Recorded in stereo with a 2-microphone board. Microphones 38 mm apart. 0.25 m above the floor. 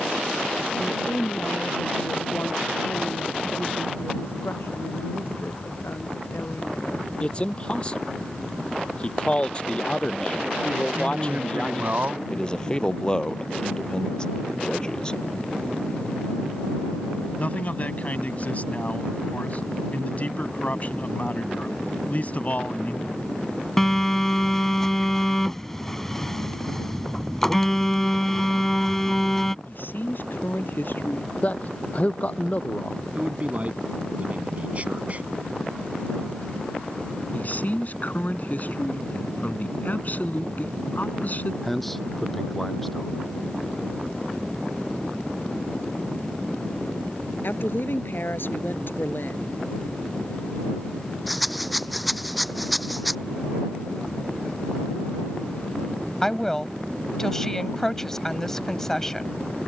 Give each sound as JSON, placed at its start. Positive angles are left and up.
{"t": 0.8, "sound": "a woman speaking", "side_deg": 80}
{"t": 7.2, "sound": "a man speaking", "side_deg": 30}
{"t": 10.9, "sound": "a man speaking", "side_deg": -50}
{"t": 12.3, "sound": "a man speaking", "side_deg": 20}
{"t": 17.4, "sound": "a man speaking", "side_deg": 45}
{"t": 23.8, "sound": "a phone buzzing", "side_deg": 10}
{"t": 29.6, "sound": "a man speaking", "side_deg": 60}
{"t": 31.4, "sound": "a man speaking", "side_deg": 40}
{"t": 33.1, "sound": "a man speaking", "side_deg": -40}
{"t": 37.3, "sound": "a man speaking", "side_deg": 50}
{"t": 41.6, "sound": "a man speaking", "side_deg": 5}
{"t": 47.4, "sound": "a woman speaking", "side_deg": 65}
{"t": 51.3, "sound": "a rattle", "side_deg": 0}
{"t": 56.2, "sound": "a woman speaking", "side_deg": 10}